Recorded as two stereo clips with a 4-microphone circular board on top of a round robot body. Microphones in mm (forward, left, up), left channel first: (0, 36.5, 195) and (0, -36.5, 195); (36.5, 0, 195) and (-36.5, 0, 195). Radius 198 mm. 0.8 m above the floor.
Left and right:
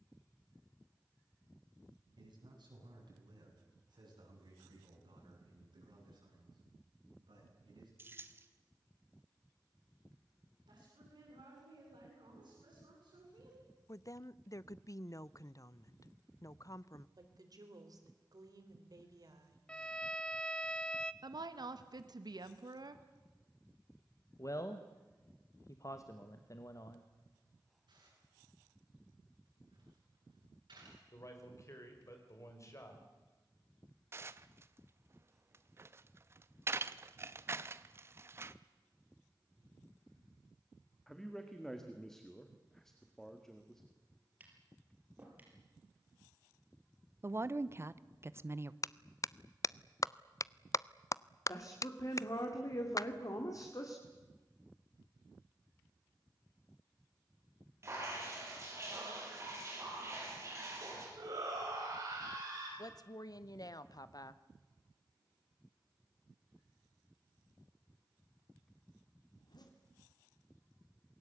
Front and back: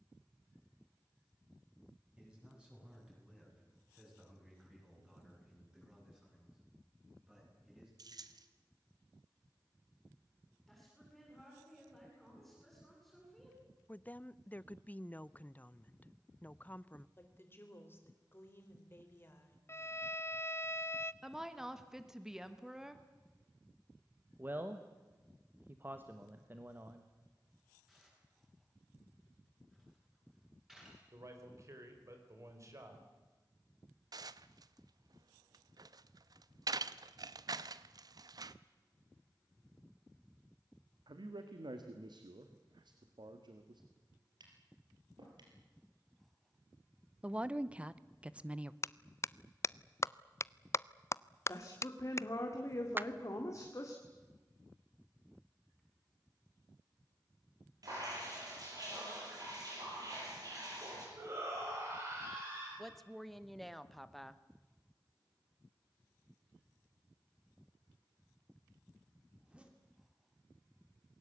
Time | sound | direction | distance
2.2 | a man speaking | 100° right | 9 m
8.0 | keys jangling | 150° right | 1.4 m
10.7 | a woman speaking | 85° right | 9.5 m
13.9 | a woman speaking | 65° left | 0.8 m
17.2 | a woman speaking | 60° right | 4 m
19.7 | a violin | 20° left | 1.0 m
21.2 | a woman speaking | 95° right | 1.5 m
24.4 | a man speaking | 125° left | 1.6 m
27.9 | dishes clattering | 95° right | 10 m
31.1 | a man speaking | 135° left | 5 m
34.1 | dishes clattering | 145° right | 0.7 m
41.1 | a man speaking | 175° left | 1.8 m
44.4 | tapping | 160° right | 4.5 m
47.2 | a woman speaking | 115° right | 1.1 m
48.8 | a clap | 50° left | 0.5 m
51.5 | a woman speaking | 50° left | 2.5 m
53.0 | a clap | 120° left | 0.8 m
57.8 | dripping | 145° right | 9.5 m
61.2 | a shout | 130° right | 5.5 m
62.8 | a woman speaking | 90° left | 1.2 m
69.3 | a zipper | 105° left | 3.5 m